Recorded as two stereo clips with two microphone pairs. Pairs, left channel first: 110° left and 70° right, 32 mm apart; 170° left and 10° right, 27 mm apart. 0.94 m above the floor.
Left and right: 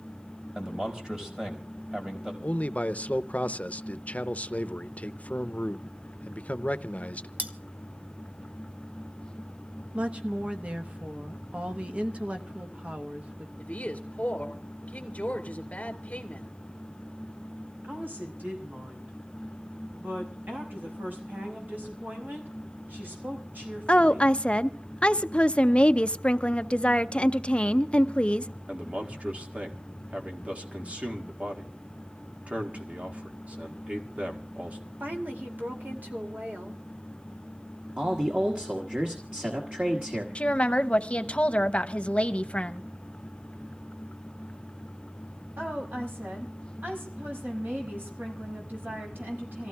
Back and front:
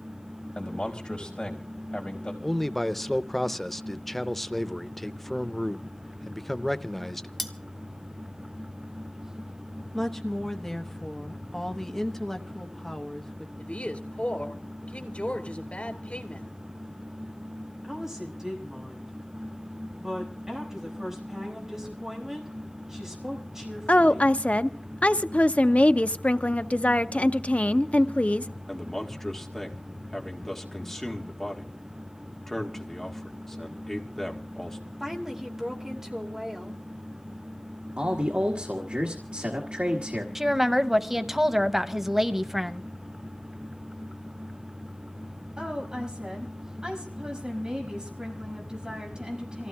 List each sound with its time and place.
0.6 s a man speaking: 140° right, 4.5 m
2.4 s a man speaking: 85° left, 0.5 m
7.4 s cutlery clinking: 110° right, 1.0 m
9.9 s a woman speaking: 115° right, 1.0 m
13.6 s a woman speaking: 145° left, 2.5 m
17.8 s a woman speaking: 85° right, 6 m
23.9 s a woman speaking: 160° left, 0.6 m
28.7 s a man speaking: 115° right, 1.9 m
35.0 s a woman speaking: 85° right, 2.5 m
38.0 s a man speaking: 30° right, 1.4 m
40.4 s a woman speaking: 65° left, 0.7 m
45.6 s a woman speaking: 70° right, 6 m